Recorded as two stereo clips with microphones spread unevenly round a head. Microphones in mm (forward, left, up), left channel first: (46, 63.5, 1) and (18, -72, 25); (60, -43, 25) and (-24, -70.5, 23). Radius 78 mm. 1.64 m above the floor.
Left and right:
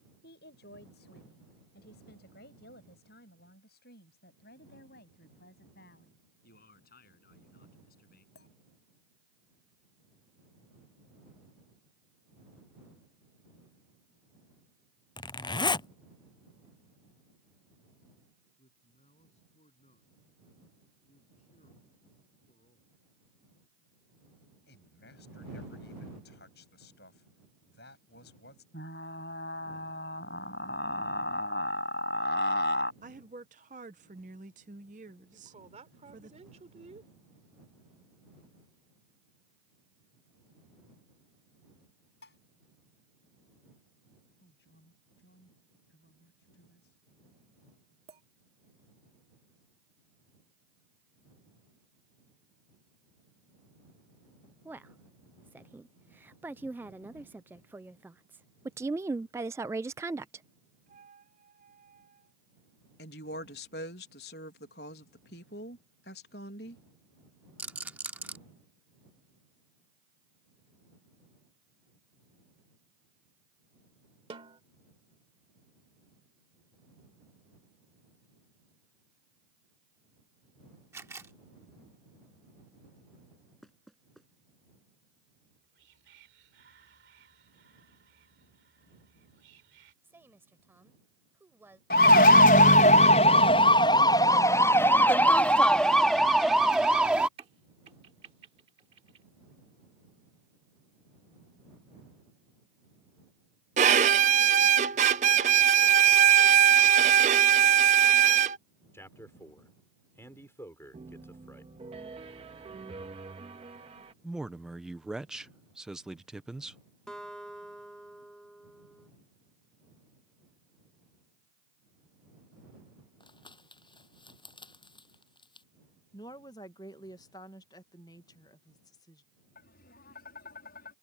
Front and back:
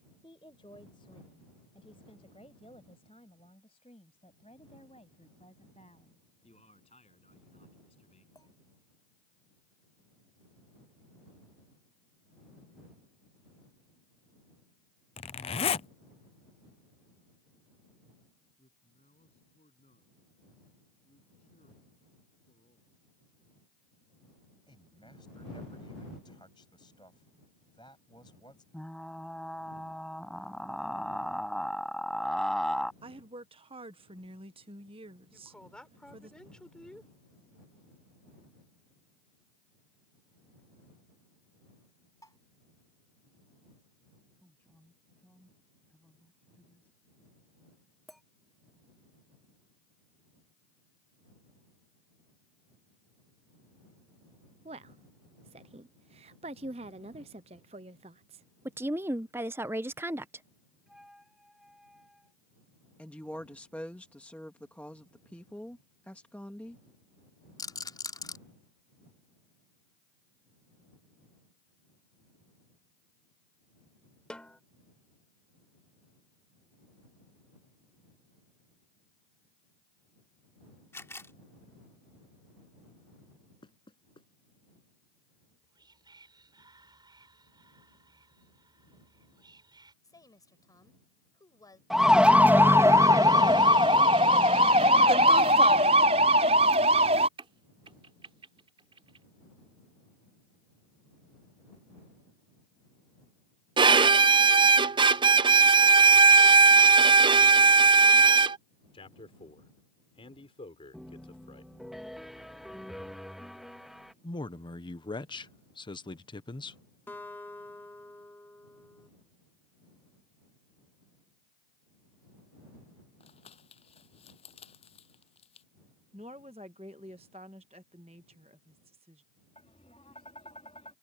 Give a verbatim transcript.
He enjoyed swimming, and he spent a great deal of his time along the streams that threaded their way through Pleasant Valley. You are tired, are you not, Mister Bane? With malice toward none, with charity for all. And Master never even touched the stuff. That was what's... I had worked hard for nearly two years. You call that providential, the... do you? Oh, John, John, have I brought you to this? Well, said he, but you had another subject for your thoughts. What do you mean by this outrageous conduct? And you are disposed to serve the cause of the people? Asked Gandhi. Say, Mister Tom, who was... The Godfather! Chapter four. Andy Foger Gets a Fright. Mortimer, you wretch, says Lady Tippins. Nor was I greatly astonished at the nature of his decision.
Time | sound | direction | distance
0.2 | a woman speaking | 80° left | ?
6.4 | a man speaking | 65° left | ?
8.3 | a clink | 85° left | ?
15.2 | a zipper | 20° left | ?
18.6 | a man speaking | 35° left | ?
24.7 | a man speaking | 80° left | ?
28.7 | frying | 105° left | ?
33.0 | a woman speaking | 150° right | ?
35.3 | a woman speaking | 60° right | ?
42.2 | dishes clattering | 90° left | ?
44.4 | a man speaking | 100° left | ?
48.1 | a clink | 70° right | ?
54.6 | a woman speaking | straight behind | ?
58.6 | a woman speaking | 125° right | ?
60.9 | a flute | 75° right | ?
63.0 | a woman speaking | 100° left | ?
67.6 | a rattle | 25° right | ?
74.3 | a snare drum | 60° right | ?
80.9 | a camera shutter | 40° right | ?
83.6 | knocking | 10° right | ?
85.4 | whispering | 125° right | ?
90.0 | a woman speaking | 30° right | ?
91.9 | a siren | 110° left | ?
97.4 | a crack | 150° right | ?
103.8 | a violin | 135° right | ?
108.9 | a man speaking | 5° left | ?
110.9 | a piano | 75° right | ?
114.2 | a man speaking | 15° right | ?
117.1 | a guitar | 20° right | ?
123.2 | crumpling | 20° left | ?
126.1 | a woman speaking | 150° left | ?
129.6 | tapping | 65° left | ?